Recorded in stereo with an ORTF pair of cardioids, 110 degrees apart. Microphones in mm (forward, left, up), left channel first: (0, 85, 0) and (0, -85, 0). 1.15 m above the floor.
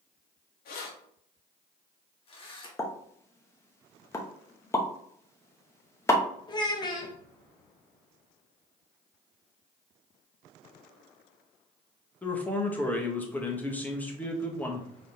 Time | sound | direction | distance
0.7 | keys jangling | 70° left | 1.5 m
2.8 | a pop | 15° left | 0.8 m
6.5 | a child speaking | 25° left | 1.2 m
12.2 | a man speaking | 10° left | 1.3 m